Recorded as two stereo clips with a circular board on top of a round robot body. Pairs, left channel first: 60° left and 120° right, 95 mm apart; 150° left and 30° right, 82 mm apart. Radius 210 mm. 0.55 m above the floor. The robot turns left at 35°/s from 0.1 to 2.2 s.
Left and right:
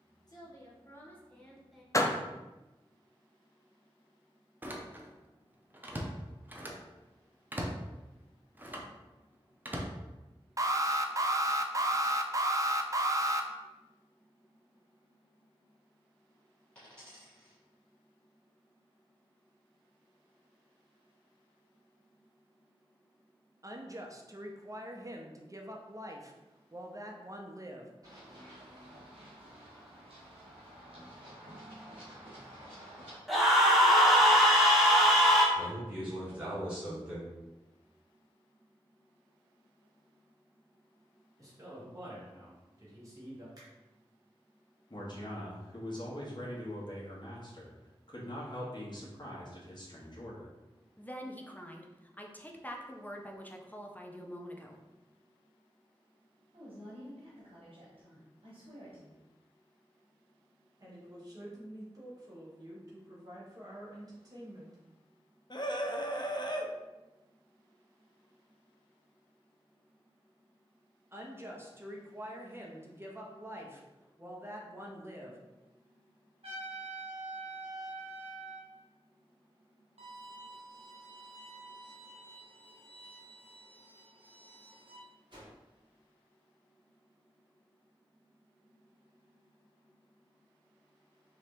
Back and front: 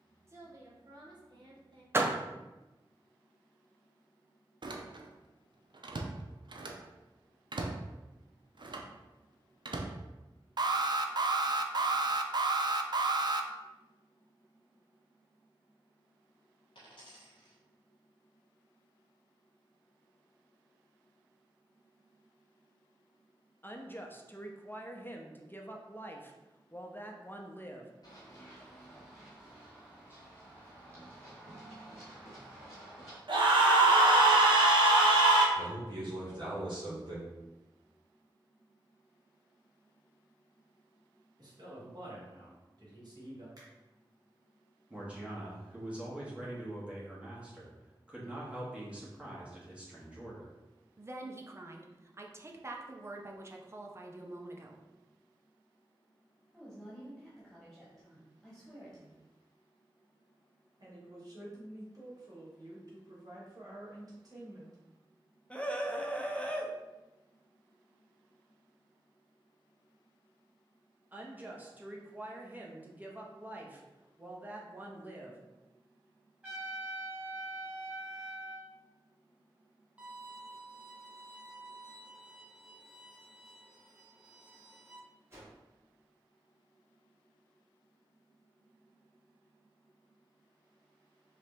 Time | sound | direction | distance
0.3 | a woman speaking | 20° left | 1.6 m
1.9 | a door slam | 20° left | 0.7 m
4.6 | a door slam | 50° right | 0.7 m
10.6 | an alarm | 65° right | 0.5 m
16.8 | a dropped coin | 140° left | 0.6 m
23.6 | a woman speaking | 155° right | 0.8 m
28.0 | running footsteps | 170° right | 0.8 m
33.3 | a scream | 30° right | 1.5 m
35.5 | a man speaking | 45° right | 1.9 m
41.4 | a man speaking | 65° right | 2 m
43.6 | a finger snap | 70° right | 1.7 m
44.9 | a man speaking | 40° left | 1.5 m
51.0 | a woman speaking | straight ahead | 0.8 m
56.5 | a woman speaking | 120° right | 1.5 m
60.8 | a woman speaking | 70° right | 2.0 m
65.5 | a scream | 80° left | 1.0 m
71.1 | a woman speaking | 80° right | 1.2 m
76.4 | a trumpet | 105° right | 2 m
80.0 | a violin | 105° right | 0.7 m
85.3 | a whoosh | 85° right | 2 m